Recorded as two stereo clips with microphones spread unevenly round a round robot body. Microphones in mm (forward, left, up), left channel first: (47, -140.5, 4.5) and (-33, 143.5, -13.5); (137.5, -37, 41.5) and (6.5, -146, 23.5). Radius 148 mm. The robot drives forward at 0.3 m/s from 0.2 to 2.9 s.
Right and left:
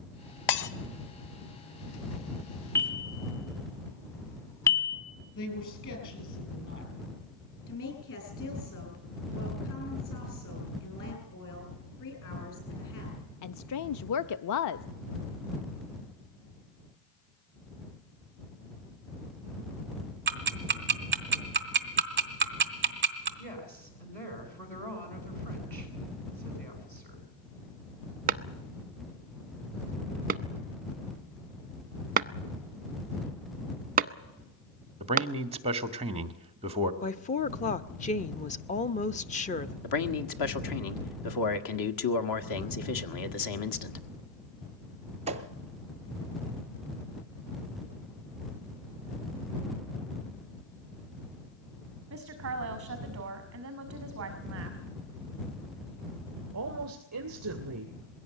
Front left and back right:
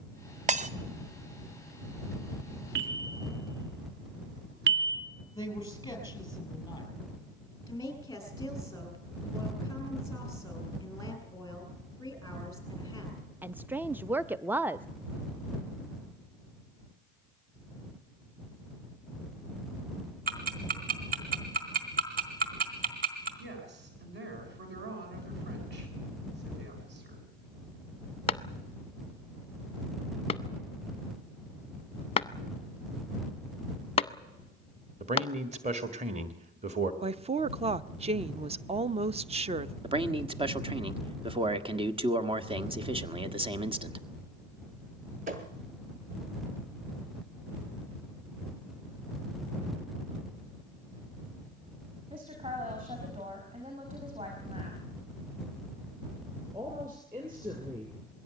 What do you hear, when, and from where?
0.5 s breaking glass: 95° right, 1.4 m
2.8 s a bell: 155° right, 2 m
5.3 s a man speaking: 30° right, 7.5 m
7.7 s a woman speaking: 30° right, 9.5 m
13.4 s a woman speaking: 65° right, 0.6 m
20.3 s ticking: 160° left, 1.5 m
23.4 s a woman speaking: 155° right, 8.5 m
28.3 s a clap: 75° left, 0.6 m
35.0 s a man speaking: 175° left, 1.7 m
37.0 s a woman speaking: 135° right, 0.7 m
39.8 s a man speaking: 85° right, 1.7 m
45.3 s a thud: 170° left, 1.1 m
52.1 s a woman speaking: 150° left, 5.5 m
56.5 s a woman speaking: 145° left, 2.5 m